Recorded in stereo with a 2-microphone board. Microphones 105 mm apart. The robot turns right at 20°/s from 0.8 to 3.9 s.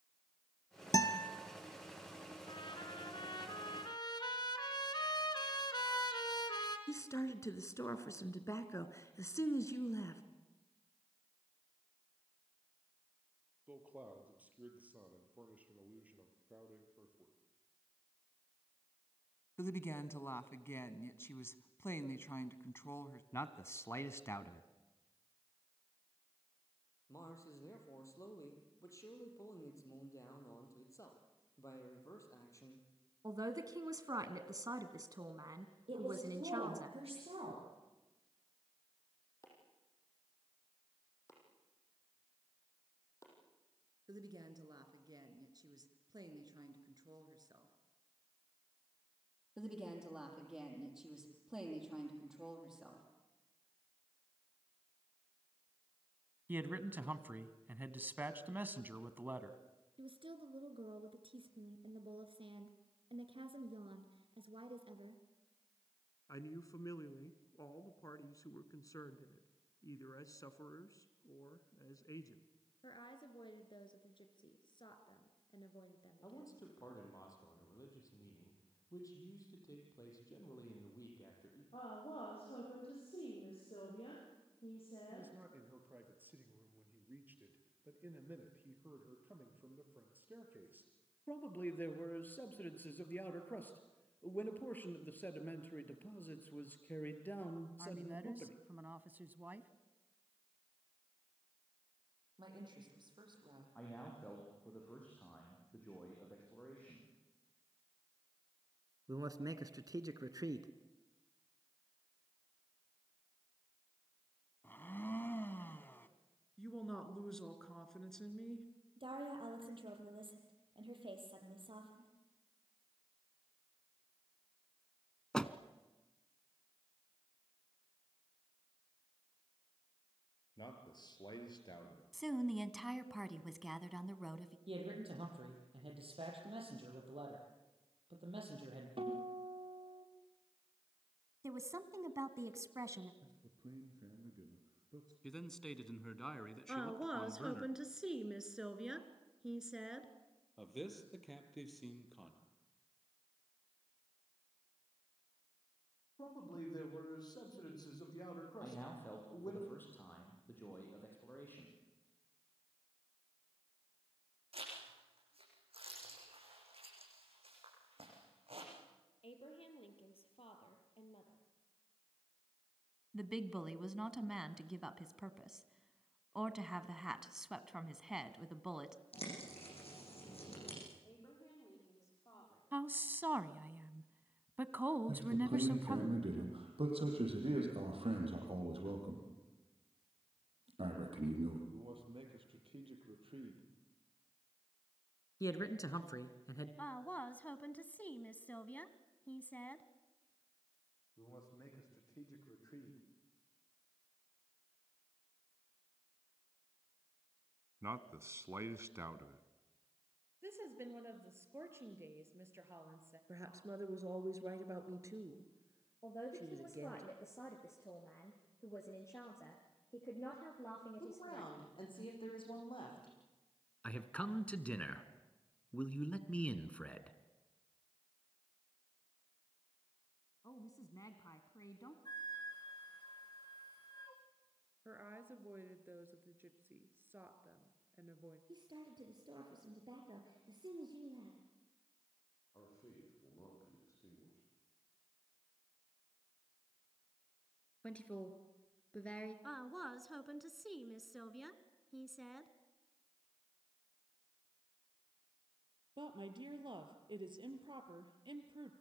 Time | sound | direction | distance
0.9 | a guitar | 35° left (ahead or behind) | 1.8 m
2.5 | a trumpet | 55° left (ahead or behind) | 2.5 m
6.9 | a woman speaking | 30° left (ahead or behind) | 2 m
13.7 | a man speaking | 15° right (ahead or behind) | 4 m
19.6 | a woman speaking | 25° left (ahead or behind) | 1.2 m
23.3 | a man speaking | 30° left (ahead or behind) | 1.3 m
27.1 | a man speaking | 35° left (ahead or behind) | 5 m
33.2 | a man speaking | 40° right (ahead or behind) | 1.8 m
35.9 | a woman speaking | 80° right | 8 m
39.4 | chopping | 30° left (ahead or behind) | 7.5 m
44.1 | a woman speaking | 40° right (ahead or behind) | 3.5 m
49.6 | a woman speaking | 5° right (ahead or behind) | 5.5 m
56.5 | a man speaking | 20° right (ahead or behind) | 1.4 m
60.0 | a woman speaking | 65° right (ahead or behind) | 2.5 m
66.3 | a man speaking | 35° left (ahead or behind) | 1.6 m
72.8 | a woman speaking | 50° left (ahead or behind) | 3 m
76.2 | a man speaking | 35° left (ahead or behind) | 6 m
81.7 | a woman speaking | 70° left (ahead or behind) | 9 m
85.1 | a man speaking | 20° right (ahead or behind) | 4 m
91.3 | a man speaking | 15° left (ahead or behind) | 3.5 m
97.8 | a woman speaking | 20° right (ahead or behind) | 1.0 m
102.4 | a woman speaking | 50° right (ahead or behind) | 8.5 m
103.8 | a man speaking | 15° left (ahead or behind) | 7 m
109.1 | a man speaking | 40° right (ahead or behind) | 1.7 m
114.6 | a blender | 20° left (ahead or behind) | 1.5 m
116.6 | a woman speaking | 5° left (ahead or behind) | 3 m
119.0 | a woman speaking | 60° right (ahead or behind) | 6 m
125.3 | a door slam | 10° left (ahead or behind) | 1.0 m
130.6 | a man speaking | 45° left (ahead or behind) | 4.5 m
132.1 | a woman speaking | centre (ahead or behind) | 1.4 m
134.7 | a man speaking | 65° right (ahead or behind) | 5.5 m
139.0 | a guitar | 65° right (ahead or behind) | 8 m
141.4 | a woman speaking | 30° right (ahead or behind) | 1.6 m
143.2 | a man speaking | 40° right (ahead or behind) | 3 m
145.2 | a man speaking | 5° left (ahead or behind) | 1.7 m
146.7 | a woman speaking | 5° right (ahead or behind) | 2.5 m
150.6 | a man speaking | centre (ahead or behind) | 3.5 m
156.2 | a man speaking | 45° left (ahead or behind) | 8.5 m
158.6 | a man speaking | 20° left (ahead or behind) | 7 m
164.5 | a zipper | 75° right (ahead or behind) | 8 m
169.2 | a woman speaking | 70° left (ahead or behind) | 4 m
173.1 | a woman speaking | 5° right (ahead or behind) | 1.5 m
179.1 | a bird | 75° left (ahead or behind) | 9.5 m
181.0 | a woman speaking | 35° left (ahead or behind) | 9.5 m
182.7 | a woman speaking | 20° right (ahead or behind) | 1.0 m
185.1 | a man speaking | 75° right (ahead or behind) | 6 m
191.7 | a man speaking | 65° right (ahead or behind) | 5.5 m
195.4 | a man speaking | 35° left (ahead or behind) | 1.9 m
196.8 | a woman speaking | 15° left (ahead or behind) | 1.1 m
201.2 | a man speaking | 35° left (ahead or behind) | 8 m
207.8 | a man speaking | 25° right (ahead or behind) | 1.3 m
210.4 | a woman speaking | 25° right (ahead or behind) | 3.5 m
213.3 | a woman speaking | 30° right (ahead or behind) | 2.5 m
216.0 | a man speaking | 30° left (ahead or behind) | 3.5 m
221.0 | a woman speaking | 60° left (ahead or behind) | 8.5 m
223.8 | a man speaking | 10° left (ahead or behind) | 1.8 m
230.4 | a woman speaking | 35° left (ahead or behind) | 1.7 m
232.1 | a flute | 45° left (ahead or behind) | 3.5 m
234.8 | a woman speaking | 20° right (ahead or behind) | 3 m
238.5 | a woman speaking | 45° right (ahead or behind) | 4 m
242.5 | a man speaking | 35° left (ahead or behind) | 9 m
247.8 | a woman speaking | 10° left (ahead or behind) | 3 m
249.4 | a woman speaking | centre (ahead or behind) | 1.6 m
256.0 | a woman speaking | 55° right (ahead or behind) | 3 m